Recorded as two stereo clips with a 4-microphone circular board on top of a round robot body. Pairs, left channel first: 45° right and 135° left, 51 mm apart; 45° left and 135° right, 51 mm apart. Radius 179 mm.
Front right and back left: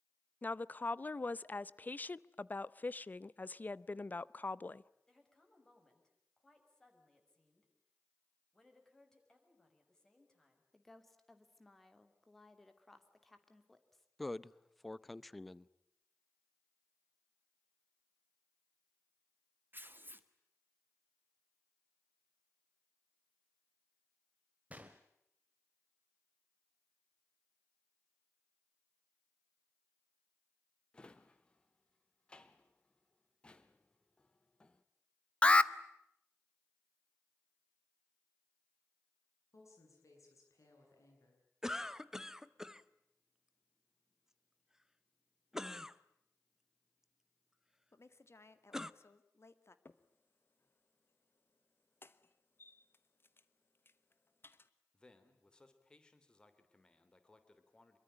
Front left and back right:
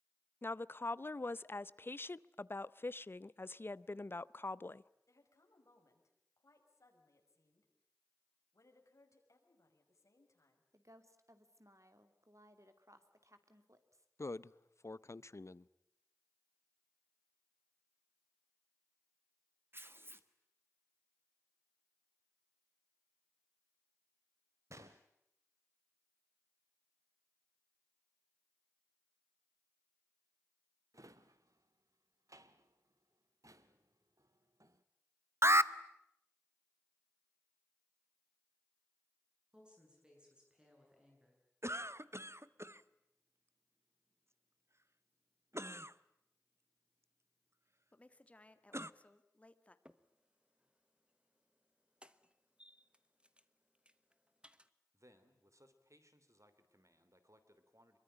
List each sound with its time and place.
0.4 s a woman speaking: 10° left, 0.8 m
5.1 s a woman speaking: 35° left, 6 m
10.7 s a woman speaking: 130° right, 3 m
14.2 s a man speaking: 45° left, 0.9 m
19.7 s tearing paper: 175° right, 1.7 m
24.7 s a gunshot: 160° right, 0.7 m
30.9 s a drawer: 115° right, 0.7 m
35.4 s an alarm: 110° right, 1.0 m
39.5 s a woman speaking: 60° right, 9.5 m
41.6 s a cough: 145° right, 0.9 m
47.9 s a woman speaking: 15° right, 2 m
49.9 s a crack: 70° right, 1.4 m
54.9 s a man speaking: 115° right, 3 m